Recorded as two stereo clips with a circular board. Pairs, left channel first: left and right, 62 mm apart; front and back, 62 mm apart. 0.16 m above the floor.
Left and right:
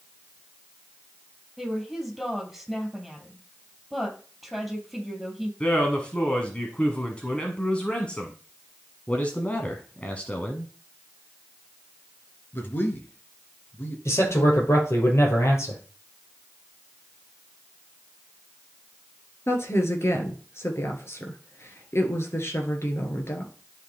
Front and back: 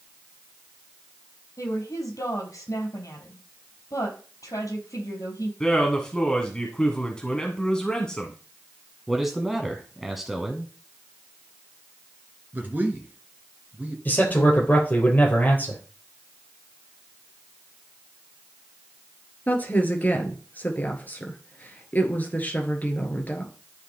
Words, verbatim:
They were his dogs snapping at him. But, tragic figure though he... There on the floor is the equivalent to an emperor's ransom. What is the matter? Asked Owen. But we... we... He set to work abruptly, would never answer. That's his again, said the officer. It was the Shevardino Redoubt.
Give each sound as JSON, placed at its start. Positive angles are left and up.
{"t": 1.6, "sound": "a woman speaking", "azimuth_deg": 0, "distance_m": 3.5}
{"t": 5.6, "sound": "a man speaking", "azimuth_deg": 55, "distance_m": 1.7}
{"t": 9.1, "sound": "a man speaking", "azimuth_deg": 100, "distance_m": 1.2}
{"t": 12.5, "sound": "a man speaking", "azimuth_deg": 130, "distance_m": 2.0}
{"t": 14.1, "sound": "a man speaking", "azimuth_deg": 60, "distance_m": 4.0}
{"t": 19.5, "sound": "a woman speaking", "azimuth_deg": 55, "distance_m": 2.0}